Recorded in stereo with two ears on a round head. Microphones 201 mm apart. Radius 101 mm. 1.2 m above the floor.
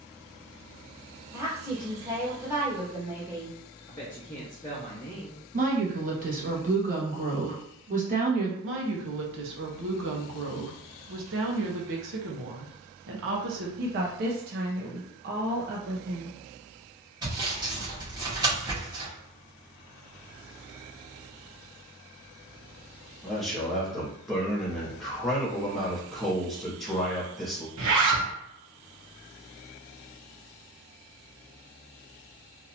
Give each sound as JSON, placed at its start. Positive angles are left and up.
{"t": 1.3, "sound": "a woman speaking", "side_deg": -15, "distance_m": 1.7}
{"t": 3.9, "sound": "a man speaking", "side_deg": 15, "distance_m": 1.0}
{"t": 5.5, "sound": "a woman speaking", "side_deg": -35, "distance_m": 1.4}
{"t": 8.6, "sound": "a woman speaking", "side_deg": -60, "distance_m": 1.1}
{"t": 13.8, "sound": "a woman speaking", "side_deg": -40, "distance_m": 0.6}
{"t": 17.2, "sound": "sawing", "side_deg": -20, "distance_m": 1.8}
{"t": 23.2, "sound": "a man speaking", "side_deg": 0, "distance_m": 1.9}
{"t": 27.8, "sound": "a zipper", "side_deg": -55, "distance_m": 1.1}